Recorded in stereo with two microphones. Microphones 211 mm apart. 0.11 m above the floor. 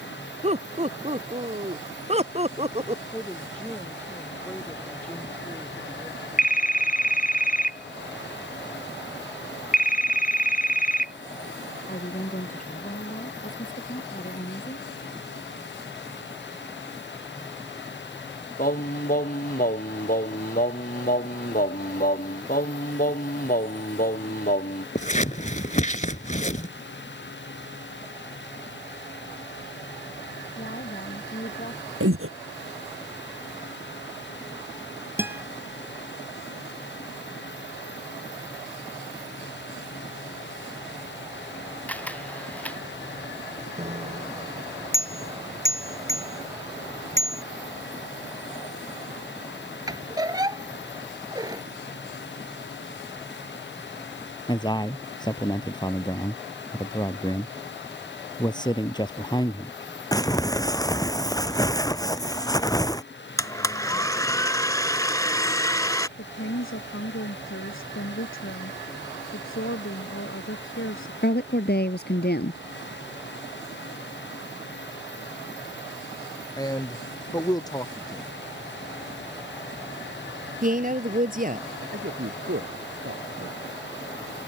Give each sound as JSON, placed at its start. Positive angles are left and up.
{"t": 0.4, "sound": "laughter", "side_deg": -30}
{"t": 3.1, "sound": "a woman speaking", "side_deg": 5}
{"t": 6.4, "sound": "a phone ringing", "side_deg": 45}
{"t": 11.9, "sound": "a woman speaking", "side_deg": 35}
{"t": 18.6, "sound": "singing", "side_deg": 40}
{"t": 24.9, "sound": "scissors", "side_deg": 35}
{"t": 30.6, "sound": "a woman speaking", "side_deg": 40}
{"t": 32.0, "sound": "breathing", "side_deg": -80}
{"t": 35.2, "sound": "a guitar", "side_deg": -10}
{"t": 41.9, "sound": "a camera shutter", "side_deg": 5}
{"t": 43.8, "sound": "a bicycle bell", "side_deg": -30}
{"t": 49.9, "sound": "a squeak", "side_deg": -20}
{"t": 54.5, "sound": "a man speaking", "side_deg": 20}
{"t": 60.1, "sound": "crumpling", "side_deg": 15}
{"t": 63.4, "sound": "a blender", "side_deg": 15}
{"t": 66.2, "sound": "a woman speaking", "side_deg": 70}
{"t": 71.2, "sound": "a woman speaking", "side_deg": 50}
{"t": 76.6, "sound": "a man speaking", "side_deg": 20}
{"t": 80.6, "sound": "a woman speaking", "side_deg": -40}
{"t": 81.9, "sound": "a man speaking", "side_deg": -60}